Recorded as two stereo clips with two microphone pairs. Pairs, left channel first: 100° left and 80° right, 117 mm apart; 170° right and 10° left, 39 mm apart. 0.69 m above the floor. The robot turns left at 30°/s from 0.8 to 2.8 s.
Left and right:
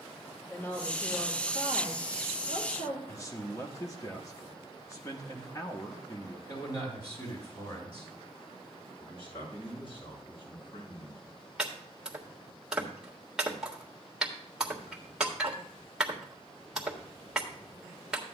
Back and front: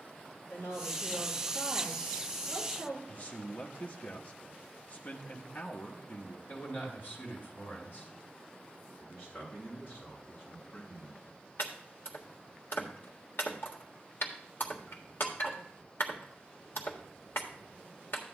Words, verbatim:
Then all the girls cried, "Let's go." He soon left his desk, spent an hour in work. It would not have suited Florence. And stopping in the office and bringing it.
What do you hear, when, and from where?
0.5 s a woman speaking: 175° left, 2.5 m; by 3.0 s 115° left, 2.5 m
3.1 s a man speaking: 155° left, 1.0 m
6.5 s a man speaking: 150° left, 4 m
9.0 s a man speaking: 135° left, 6 m
11.6 s chopping: 165° right, 1.6 m